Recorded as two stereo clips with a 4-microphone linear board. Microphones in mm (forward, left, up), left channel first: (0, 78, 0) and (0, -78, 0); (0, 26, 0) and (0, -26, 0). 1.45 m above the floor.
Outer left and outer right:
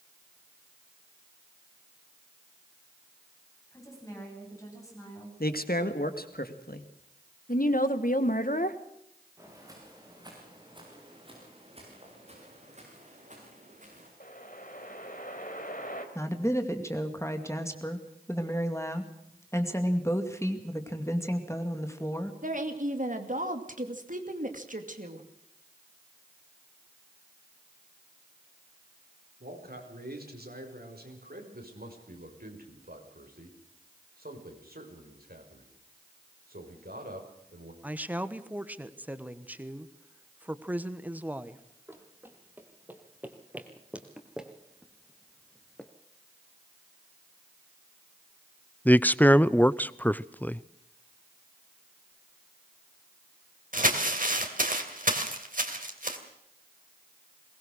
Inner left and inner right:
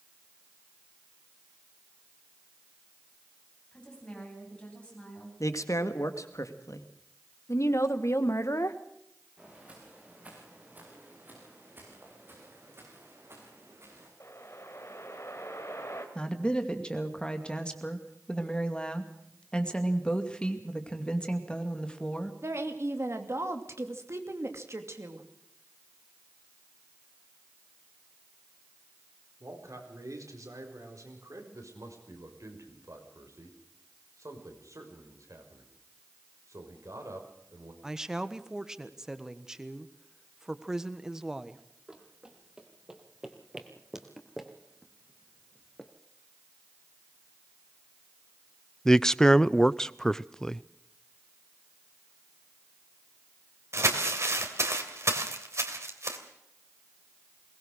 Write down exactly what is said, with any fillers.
Princess Mary with a gentle smile. The experiment works perfectly. Then you know the real murderer? Not a bit of it, Joe, cried Jasper with a merry laugh, and setting both feet with a convincing thud on the floor. There ain't even a dog to give a sleeping mixture to. Walcott raised his eyebrows incredulously. This must be looked into, thought Percy. Something certainly has happened. So he got up and went. I shall be fortunate, said Ling Chu, for prison is life. The experiment works perfectly.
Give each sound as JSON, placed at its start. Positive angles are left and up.
{"t": 3.7, "sound": "a woman speaking", "side_deg": 20, "distance_m": 8.5}
{"t": 5.4, "sound": "a man speaking", "side_deg": 75, "distance_m": 1.8}
{"t": 7.5, "sound": "a woman speaking", "side_deg": 65, "distance_m": 1.5}
{"t": 9.4, "sound": "footsteps", "side_deg": -20, "distance_m": 8.0}
{"t": 14.2, "sound": "a whoosh", "side_deg": 60, "distance_m": 2.5}
{"t": 16.1, "sound": "a woman speaking", "side_deg": 20, "distance_m": 2.5}
{"t": 22.4, "sound": "a woman speaking", "side_deg": -55, "distance_m": 2.5}
{"t": 29.4, "sound": "a man speaking", "side_deg": -85, "distance_m": 4.5}
{"t": 31.5, "sound": "a man speaking", "side_deg": -75, "distance_m": 5.0}
{"t": 37.8, "sound": "a woman speaking", "side_deg": -10, "distance_m": 1.3}
{"t": 41.9, "sound": "running footsteps", "side_deg": -15, "distance_m": 3.0}
{"t": 48.9, "sound": "a man speaking", "side_deg": 10, "distance_m": 0.6}
{"t": 53.7, "sound": "crumpling", "side_deg": -60, "distance_m": 2.5}